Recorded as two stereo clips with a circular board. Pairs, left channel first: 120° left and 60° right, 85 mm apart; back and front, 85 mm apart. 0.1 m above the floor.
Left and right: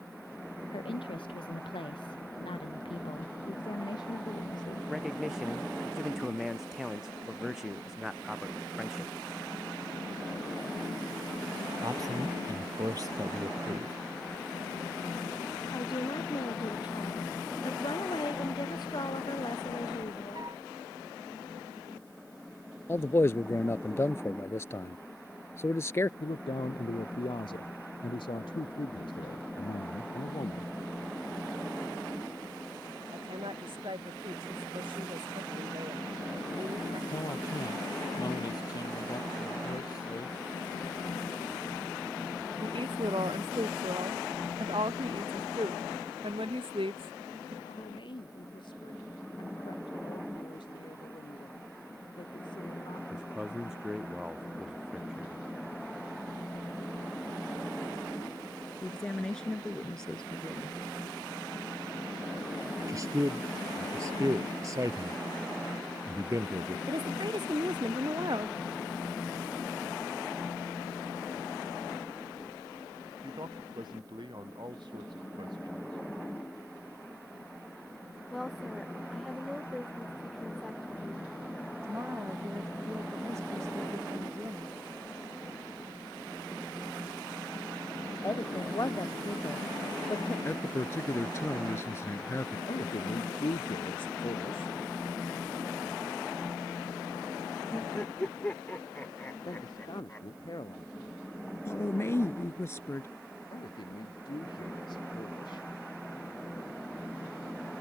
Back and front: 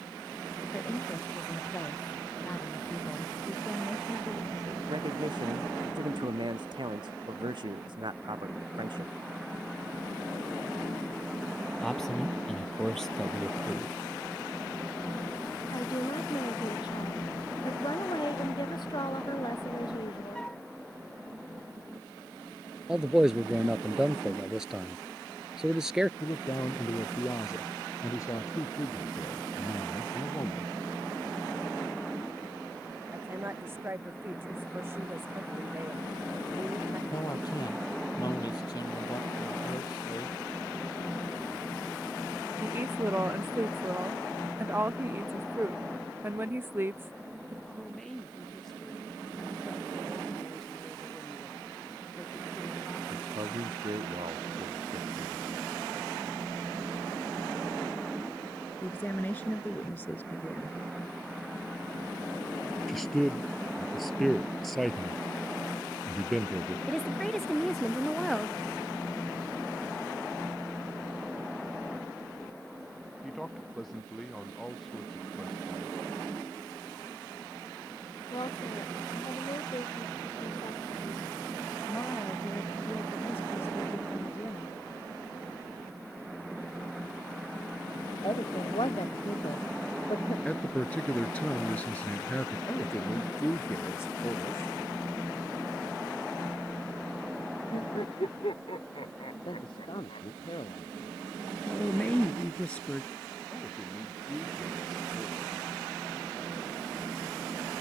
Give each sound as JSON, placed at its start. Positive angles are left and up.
{"t": 0.7, "sound": "a woman speaking", "azimuth_deg": 115}
{"t": 3.5, "sound": "a woman speaking", "azimuth_deg": 85}
{"t": 4.9, "sound": "a man speaking", "azimuth_deg": 25}
{"t": 11.8, "sound": "a man speaking", "azimuth_deg": -95}
{"t": 15.7, "sound": "a woman speaking", "azimuth_deg": 150}
{"t": 20.3, "sound": "a flute", "azimuth_deg": -100}
{"t": 22.9, "sound": "a man speaking", "azimuth_deg": 80}
{"t": 26.2, "sound": "a man speaking", "azimuth_deg": 130}
{"t": 33.1, "sound": "a woman speaking", "azimuth_deg": -65}
{"t": 37.1, "sound": "a man speaking", "azimuth_deg": 150}
{"t": 42.6, "sound": "a woman speaking", "azimuth_deg": -65}
{"t": 47.6, "sound": "a woman speaking", "azimuth_deg": 95}
{"t": 53.1, "sound": "a man speaking", "azimuth_deg": 20}
{"t": 58.8, "sound": "a woman speaking", "azimuth_deg": -175}
{"t": 62.9, "sound": "a man speaking", "azimuth_deg": -90}
{"t": 66.9, "sound": "a woman speaking", "azimuth_deg": -95}
{"t": 73.2, "sound": "a man speaking", "azimuth_deg": -90}
{"t": 78.3, "sound": "a woman speaking", "azimuth_deg": -150}
{"t": 81.8, "sound": "a woman speaking", "azimuth_deg": -115}
{"t": 88.2, "sound": "a woman speaking", "azimuth_deg": 170}
{"t": 90.5, "sound": "a man speaking", "azimuth_deg": 125}
{"t": 92.7, "sound": "a man speaking", "azimuth_deg": 120}
{"t": 97.7, "sound": "laughter", "azimuth_deg": -170}
{"t": 99.5, "sound": "a man speaking", "azimuth_deg": 160}
{"t": 101.7, "sound": "a woman speaking", "azimuth_deg": 120}
{"t": 103.5, "sound": "a man speaking", "azimuth_deg": 85}